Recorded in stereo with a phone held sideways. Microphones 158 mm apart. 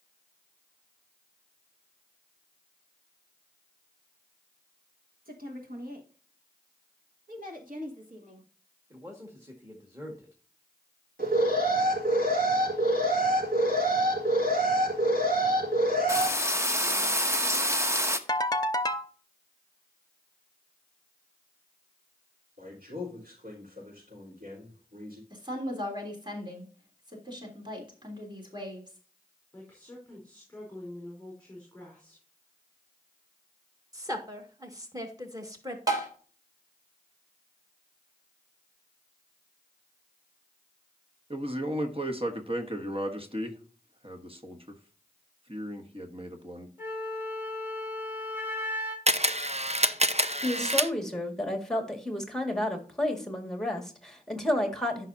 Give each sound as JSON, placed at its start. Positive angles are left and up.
{"t": 5.2, "sound": "a woman speaking", "side_deg": -70, "distance_m": 1.5}
{"t": 8.9, "sound": "a man speaking", "side_deg": -20, "distance_m": 1.9}
{"t": 11.2, "sound": "an alarm", "side_deg": -75, "distance_m": 4.5}
{"t": 16.1, "sound": "frying", "side_deg": -20, "distance_m": 0.8}
{"t": 18.3, "sound": "a ringtone", "side_deg": 25, "distance_m": 0.7}
{"t": 22.6, "sound": "a man speaking", "side_deg": -80, "distance_m": 4.0}
{"t": 25.3, "sound": "a woman speaking", "side_deg": -30, "distance_m": 3.0}
{"t": 29.5, "sound": "a woman speaking", "side_deg": 10, "distance_m": 4.0}
{"t": 33.9, "sound": "a woman speaking", "side_deg": -25, "distance_m": 1.8}
{"t": 35.9, "sound": "tapping", "side_deg": -25, "distance_m": 2.5}
{"t": 41.3, "sound": "a man speaking", "side_deg": -40, "distance_m": 1.3}
{"t": 46.8, "sound": "a flute", "side_deg": -15, "distance_m": 2.5}
{"t": 49.1, "sound": "a camera shutter", "side_deg": -45, "distance_m": 0.6}
{"t": 50.4, "sound": "a woman speaking", "side_deg": 5, "distance_m": 2.0}